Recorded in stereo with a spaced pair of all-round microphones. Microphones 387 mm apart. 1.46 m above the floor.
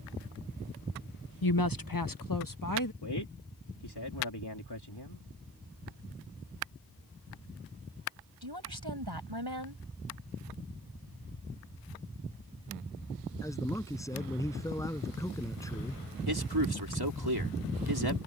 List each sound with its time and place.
1.4 s a woman speaking: 65° left (ahead or behind); by 2.9 s 55° left (ahead or behind)
3.0 s a man speaking: 85° left
8.4 s a woman speaking: 80° right
13.4 s a man speaking: 10° left (ahead or behind)
16.3 s a man speaking: 70° right (ahead or behind)